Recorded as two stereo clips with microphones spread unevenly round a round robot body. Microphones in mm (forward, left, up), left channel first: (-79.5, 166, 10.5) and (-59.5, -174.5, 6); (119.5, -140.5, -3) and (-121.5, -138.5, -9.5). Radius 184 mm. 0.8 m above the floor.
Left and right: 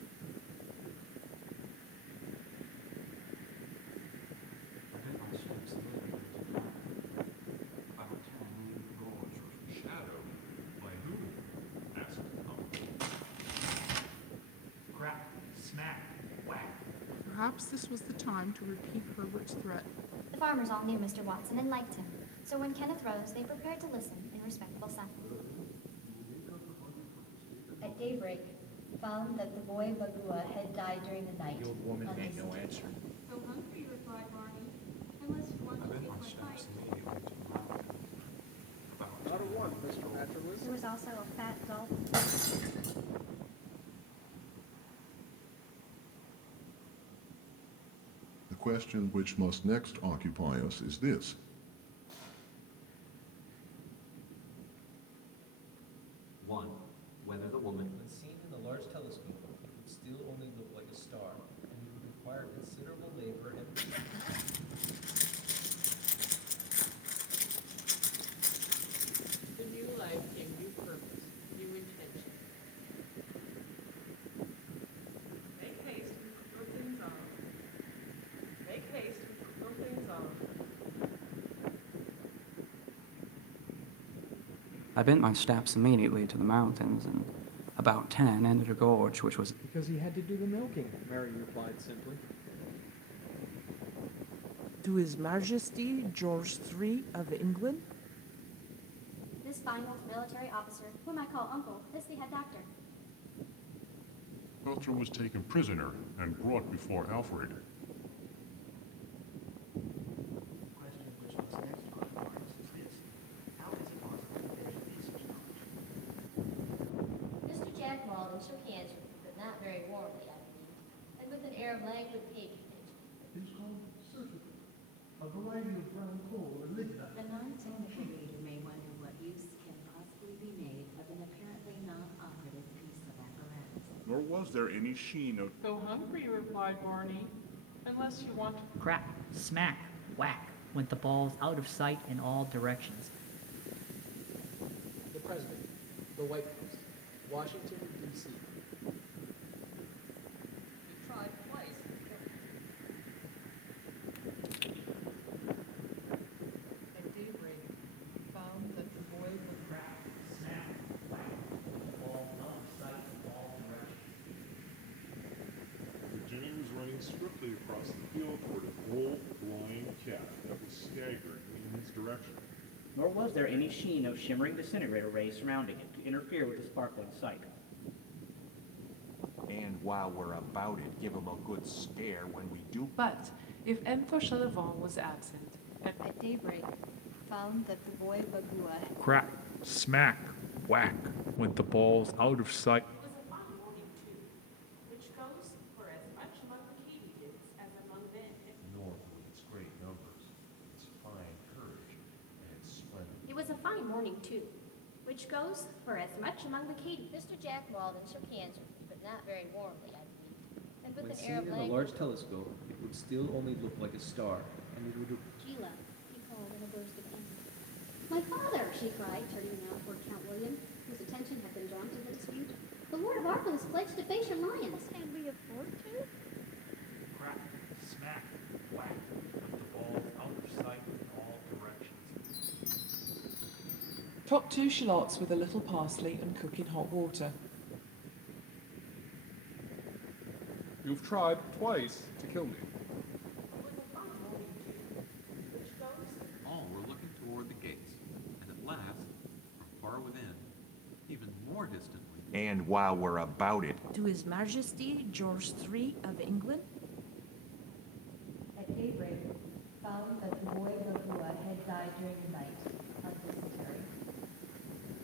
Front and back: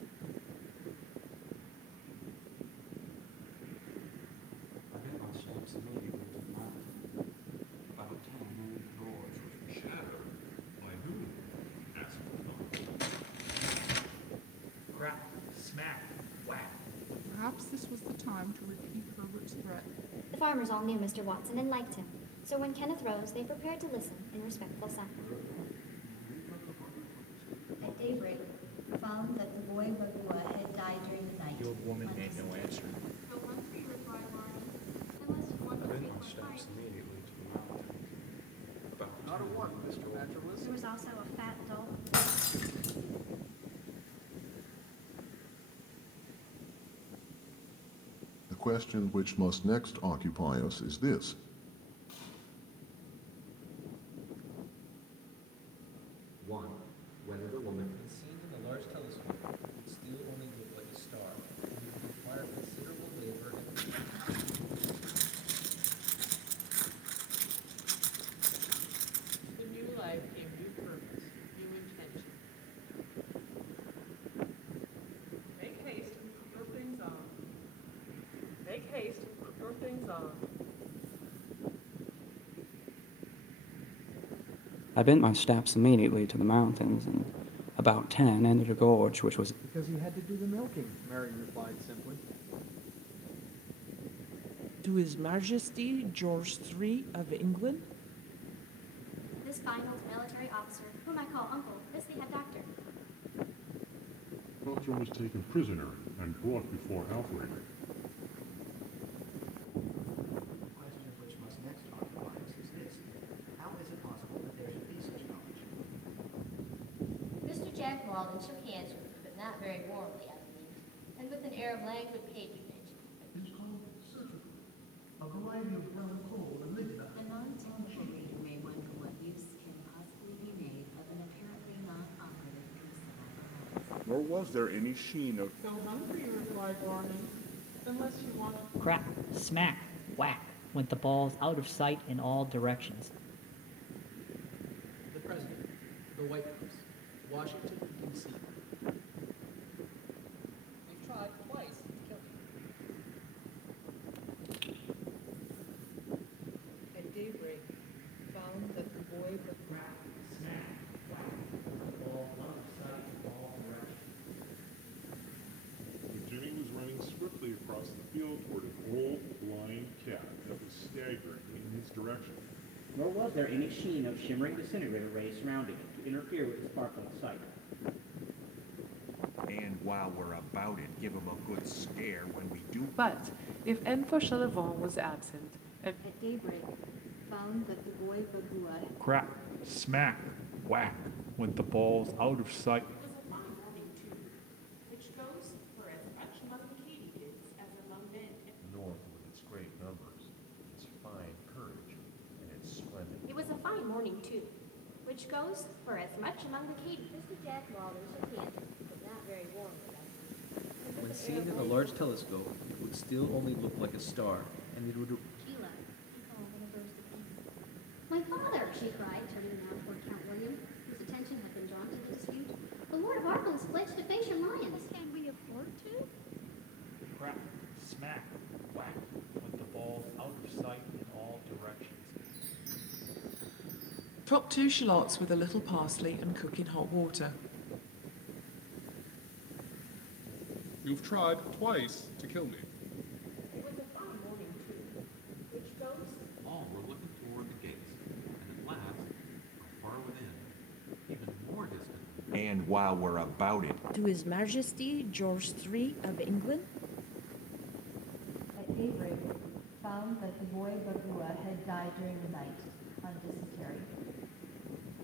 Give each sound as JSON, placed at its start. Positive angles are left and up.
{"t": 4.9, "sound": "a man speaking", "azimuth_deg": -130, "distance_m": 7.5}
{"t": 9.7, "sound": "a man speaking", "azimuth_deg": -55, "distance_m": 7.0}
{"t": 12.7, "sound": "crumpling", "azimuth_deg": -45, "distance_m": 1.5}
{"t": 14.9, "sound": "a man speaking", "azimuth_deg": -35, "distance_m": 3.5}
{"t": 17.3, "sound": "a woman speaking", "azimuth_deg": 140, "distance_m": 0.8}
{"t": 20.3, "sound": "a woman speaking", "azimuth_deg": -60, "distance_m": 2.5}
{"t": 25.2, "sound": "a man speaking", "azimuth_deg": -90, "distance_m": 7.0}
{"t": 27.8, "sound": "a woman speaking", "azimuth_deg": 5, "distance_m": 4.5}
{"t": 31.6, "sound": "a man speaking", "azimuth_deg": -140, "distance_m": 3.0}
{"t": 33.3, "sound": "a woman speaking", "azimuth_deg": -5, "distance_m": 6.5}
{"t": 35.8, "sound": "a man speaking", "azimuth_deg": -45, "distance_m": 3.0}
{"t": 39.2, "sound": "a man speaking", "azimuth_deg": 155, "distance_m": 2.0}
{"t": 40.6, "sound": "a woman speaking", "azimuth_deg": 175, "distance_m": 1.7}
{"t": 42.1, "sound": "breaking glass", "azimuth_deg": -5, "distance_m": 2.0}
{"t": 48.5, "sound": "a man speaking", "azimuth_deg": -60, "distance_m": 0.8}
{"t": 52.1, "sound": "a gunshot", "azimuth_deg": -5, "distance_m": 4.5}
{"t": 56.4, "sound": "a man speaking", "azimuth_deg": 100, "distance_m": 3.0}
{"t": 57.9, "sound": "a man speaking", "azimuth_deg": -145, "distance_m": 5.0}
{"t": 63.8, "sound": "a zipper", "azimuth_deg": 160, "distance_m": 1.8}
{"t": 69.5, "sound": "a woman speaking", "azimuth_deg": 30, "distance_m": 1.8}
{"t": 75.6, "sound": "a woman speaking", "azimuth_deg": -135, "distance_m": 5.0}
{"t": 78.7, "sound": "a woman speaking", "azimuth_deg": -85, "distance_m": 4.0}
{"t": 85.0, "sound": "a man speaking", "azimuth_deg": -60, "distance_m": 0.6}
{"t": 89.6, "sound": "a man speaking", "azimuth_deg": 115, "distance_m": 1.0}
{"t": 94.8, "sound": "a woman speaking", "azimuth_deg": -160, "distance_m": 0.6}
{"t": 99.4, "sound": "a woman speaking", "azimuth_deg": 15, "distance_m": 2.5}
{"t": 104.7, "sound": "a man speaking", "azimuth_deg": 75, "distance_m": 1.1}
{"t": 110.7, "sound": "a man speaking", "azimuth_deg": -105, "distance_m": 7.5}
{"t": 117.5, "sound": "a woman speaking", "azimuth_deg": -90, "distance_m": 7.5}
{"t": 123.3, "sound": "a man speaking", "azimuth_deg": -20, "distance_m": 5.5}
{"t": 127.1, "sound": "a woman speaking", "azimuth_deg": -10, "distance_m": 6.5}
{"t": 134.1, "sound": "a man speaking", "azimuth_deg": -110, "distance_m": 1.3}
{"t": 135.6, "sound": "a woman speaking", "azimuth_deg": 120, "distance_m": 2.0}
{"t": 138.8, "sound": "a man speaking", "azimuth_deg": -55, "distance_m": 0.7}
{"t": 145.1, "sound": "a man speaking", "azimuth_deg": -165, "distance_m": 3.0}
{"t": 150.9, "sound": "a man speaking", "azimuth_deg": -115, "distance_m": 3.5}
{"t": 154.2, "sound": "a pop", "azimuth_deg": 135, "distance_m": 1.5}
{"t": 156.9, "sound": "a woman speaking", "azimuth_deg": -55, "distance_m": 2.5}
{"t": 159.6, "sound": "a man speaking", "azimuth_deg": -60, "distance_m": 10.0}
{"t": 166.1, "sound": "a man speaking", "azimuth_deg": -145, "distance_m": 1.9}
{"t": 172.9, "sound": "a man speaking", "azimuth_deg": 120, "distance_m": 1.6}
{"t": 179.5, "sound": "a man speaking", "azimuth_deg": 25, "distance_m": 0.8}
{"t": 183.0, "sound": "a woman speaking", "azimuth_deg": -100, "distance_m": 1.7}
{"t": 186.0, "sound": "a woman speaking", "azimuth_deg": 55, "distance_m": 1.3}
{"t": 189.0, "sound": "a man speaking", "azimuth_deg": 135, "distance_m": 0.6}
{"t": 192.9, "sound": "a woman speaking", "azimuth_deg": -60, "distance_m": 6.5}
{"t": 198.6, "sound": "a man speaking", "azimuth_deg": -85, "distance_m": 3.5}
{"t": 203.3, "sound": "a woman speaking", "azimuth_deg": 35, "distance_m": 2.5}
{"t": 207.1, "sound": "a woman speaking", "azimuth_deg": 95, "distance_m": 1.8}
{"t": 211.0, "sound": "a man speaking", "azimuth_deg": -25, "distance_m": 1.0}
{"t": 215.4, "sound": "a woman speaking", "azimuth_deg": 165, "distance_m": 2.5}
{"t": 218.1, "sound": "a woman speaking", "azimuth_deg": 15, "distance_m": 2.0}
{"t": 224.7, "sound": "a woman speaking", "azimuth_deg": 0, "distance_m": 1.1}
{"t": 227.1, "sound": "a man speaking", "azimuth_deg": -115, "distance_m": 5.5}
{"t": 232.2, "sound": "a chime", "azimuth_deg": 120, "distance_m": 2.5}
{"t": 234.3, "sound": "a woman speaking", "azimuth_deg": -15, "distance_m": 1.0}
{"t": 240.8, "sound": "a man speaking", "azimuth_deg": 15, "distance_m": 0.8}
{"t": 243.5, "sound": "a woman speaking", "azimuth_deg": -55, "distance_m": 3.5}
{"t": 246.4, "sound": "a man speaking", "azimuth_deg": 140, "distance_m": 2.0}
{"t": 252.3, "sound": "a man speaking", "azimuth_deg": -170, "distance_m": 0.9}
{"t": 253.9, "sound": "a woman speaking", "azimuth_deg": -55, "distance_m": 0.7}
{"t": 258.6, "sound": "a woman speaking", "azimuth_deg": -80, "distance_m": 4.5}